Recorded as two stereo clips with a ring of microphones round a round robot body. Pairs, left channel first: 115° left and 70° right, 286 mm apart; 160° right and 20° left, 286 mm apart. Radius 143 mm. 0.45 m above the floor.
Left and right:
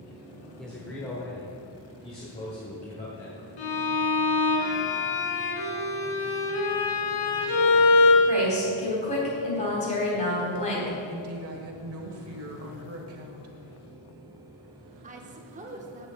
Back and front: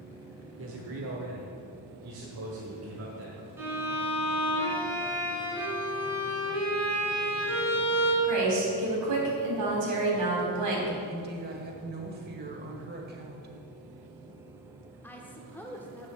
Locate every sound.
0.6 s a man speaking: 25° left, 1.1 m; by 3.5 s 50° left, 2.5 m
3.6 s a violin: 105° left, 2 m
8.2 s a woman speaking: 45° left, 3.5 m
11.1 s a woman speaking: 30° right, 1.5 m
15.0 s a woman speaking: 80° right, 0.8 m